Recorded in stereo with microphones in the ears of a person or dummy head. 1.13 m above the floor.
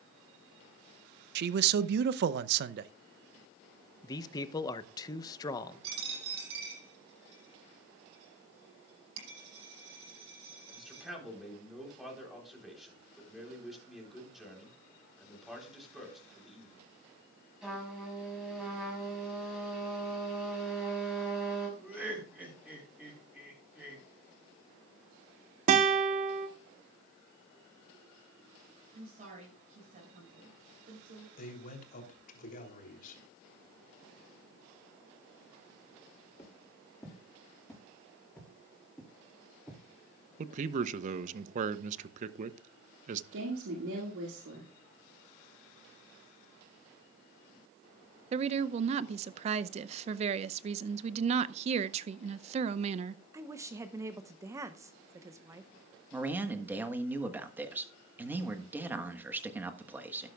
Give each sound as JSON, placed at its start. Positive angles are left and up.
{"t": 1.4, "sound": "a man speaking", "side_deg": -55, "distance_m": 0.6}
{"t": 4.0, "sound": "a man speaking", "side_deg": 25, "distance_m": 0.7}
{"t": 5.8, "sound": "a dropped coin", "side_deg": -60, "distance_m": 8.5}
{"t": 10.7, "sound": "a man speaking", "side_deg": 5, "distance_m": 4.0}
{"t": 17.6, "sound": "a trumpet", "side_deg": 5, "distance_m": 6.0}
{"t": 21.8, "sound": "laughter", "side_deg": -5, "distance_m": 7.5}
{"t": 25.7, "sound": "a guitar", "side_deg": -50, "distance_m": 1.0}
{"t": 28.9, "sound": "a woman speaking", "side_deg": -40, "distance_m": 6.0}
{"t": 31.4, "sound": "a man speaking", "side_deg": 55, "distance_m": 3.0}
{"t": 36.4, "sound": "footsteps", "side_deg": 20, "distance_m": 5.5}
{"t": 40.4, "sound": "a man speaking", "side_deg": -40, "distance_m": 0.7}
{"t": 43.3, "sound": "a woman speaking", "side_deg": -75, "distance_m": 2.5}
{"t": 48.3, "sound": "a woman speaking", "side_deg": -30, "distance_m": 0.6}
{"t": 53.3, "sound": "a woman speaking", "side_deg": -25, "distance_m": 0.7}
{"t": 56.1, "sound": "a man speaking", "side_deg": -5, "distance_m": 1.4}